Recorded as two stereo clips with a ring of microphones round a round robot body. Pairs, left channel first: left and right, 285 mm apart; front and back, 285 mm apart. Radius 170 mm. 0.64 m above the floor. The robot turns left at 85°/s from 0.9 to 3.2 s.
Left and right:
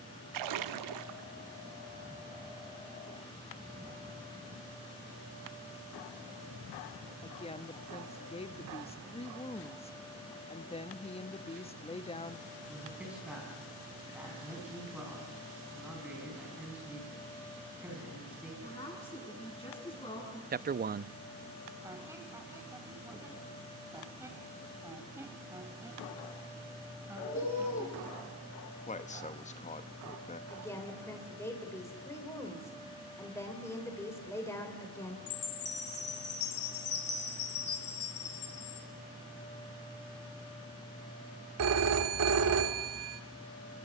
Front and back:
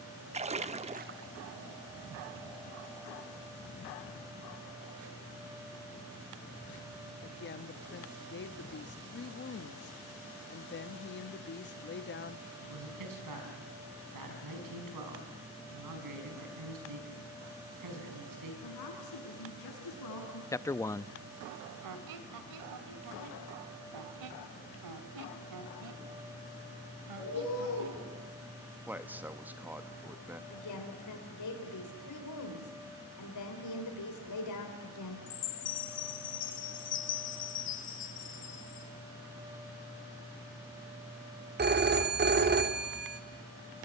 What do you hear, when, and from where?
0.3 s a splash: 110° right, 0.6 m; by 1.3 s 145° right, 0.6 m
7.2 s a woman speaking: 30° left, 0.9 m
12.6 s a man speaking: 175° right, 5.5 m
18.6 s a woman speaking: 20° left, 8.5 m
20.5 s a man speaking: 70° right, 0.6 m
21.8 s a squeak: 170° right, 1.4 m
27.2 s a bird: 45° left, 7.5 m
28.9 s a man speaking: 105° left, 1.2 m
30.5 s a woman speaking: 10° left, 3.5 m
35.3 s a chime: 50° left, 2 m
41.6 s a phone ringing: 125° right, 1.2 m